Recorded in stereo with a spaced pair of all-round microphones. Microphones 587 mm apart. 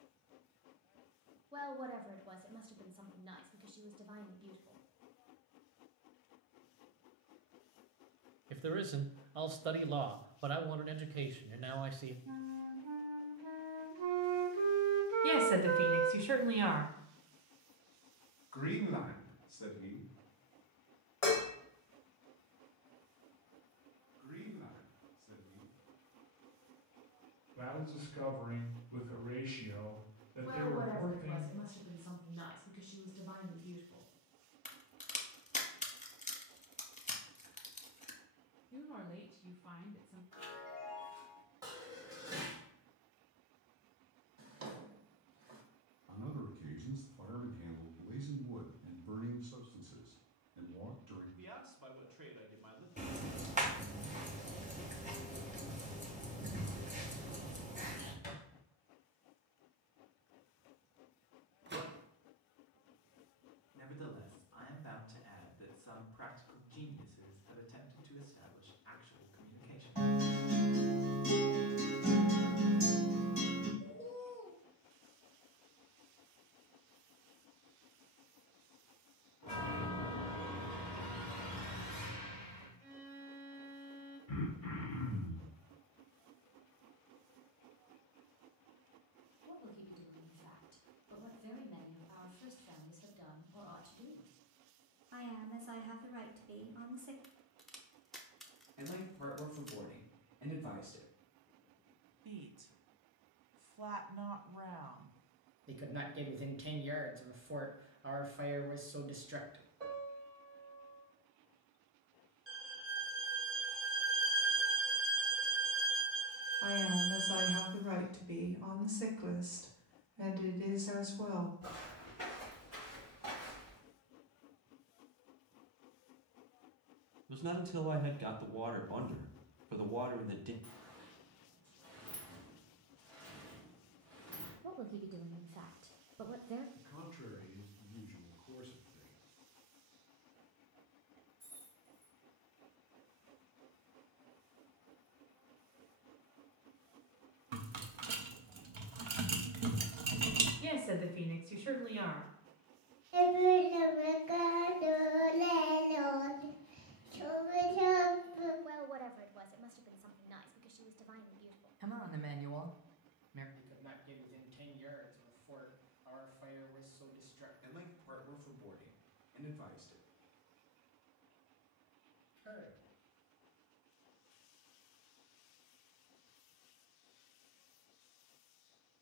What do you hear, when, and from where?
1.5 s a woman speaking: 10° right (ahead or behind), 0.8 m
8.5 s a man speaking: 70° right (ahead or behind), 0.6 m
12.3 s a flute: 50° right (ahead or behind), 0.5 m
15.2 s a woman speaking: 45° right (ahead or behind), 0.7 m
18.5 s a man speaking: 40° left (ahead or behind), 1.3 m
21.2 s dishes clattering: 80° left, 1.1 m
24.2 s a man speaking: 25° right (ahead or behind), 1.2 m
27.6 s a man speaking: 45° right (ahead or behind), 2 m
30.4 s a woman speaking: 30° left (ahead or behind), 0.8 m
34.6 s a crack: 15° left (ahead or behind), 0.5 m
38.7 s a woman speaking: 5° left (ahead or behind), 0.9 m
40.3 s a chime: 45° right (ahead or behind), 1.7 m
41.6 s dishes clattering: 5° right (ahead or behind), 1.0 m
44.4 s a drawer: 75° right (ahead or behind), 1.0 m
46.1 s a man speaking: 85° right, 0.9 m
51.4 s a man speaking: 35° right (ahead or behind), 0.8 m
53.0 s ticking: 15° right (ahead or behind), 0.8 m
58.2 s a thud: 50° left (ahead or behind), 1.7 m
61.7 s a microwave: 20° right (ahead or behind), 0.5 m
63.7 s a man speaking: 20° left (ahead or behind), 1.8 m
70.0 s a guitar: 40° right (ahead or behind), 2.5 m
73.8 s a bird: 10° right (ahead or behind), 1.0 m
79.4 s a chime: 35° left (ahead or behind), 1.9 m
82.8 s a violin: 75° right (ahead or behind), 1.2 m
84.3 s throat clearing: 75° left (ahead or behind), 0.9 m
89.5 s a woman speaking: 45° left (ahead or behind), 1.6 m
95.1 s a woman speaking: 50° right (ahead or behind), 1.3 m
97.2 s a crack: centre (ahead or behind), 0.6 m
98.8 s a man speaking: 55° right (ahead or behind), 1.6 m
102.2 s a woman speaking: 40° right (ahead or behind), 0.5 m
105.7 s a man speaking: 20° right (ahead or behind), 0.8 m
109.8 s a piano: 80° right, 1.1 m
112.5 s a violin: 50° right (ahead or behind), 1.0 m
116.6 s a woman speaking: 35° right (ahead or behind), 2 m
121.6 s footsteps: 25° right (ahead or behind), 2.5 m
127.3 s a man speaking: 45° right (ahead or behind), 0.8 m
130.6 s a sliding door: 5° left (ahead or behind), 1.4 m
134.6 s a woman speaking: 70° right (ahead or behind), 0.5 m
136.8 s a man speaking: 20° left (ahead or behind), 2 m
141.4 s keys jangling: 40° right (ahead or behind), 1.8 m
147.5 s a rattle: 55° right (ahead or behind), 0.6 m
150.6 s a woman speaking: 60° right (ahead or behind), 1.2 m
153.1 s singing: 65° right (ahead or behind), 0.9 m
158.6 s a woman speaking: 70° right (ahead or behind), 0.7 m
161.8 s a man speaking: 40° right (ahead or behind), 0.6 m
163.6 s a man speaking: 40° right (ahead or behind), 1.4 m
167.6 s a man speaking: 35° right (ahead or behind), 2 m
172.4 s a man speaking: 45° right (ahead or behind), 1.6 m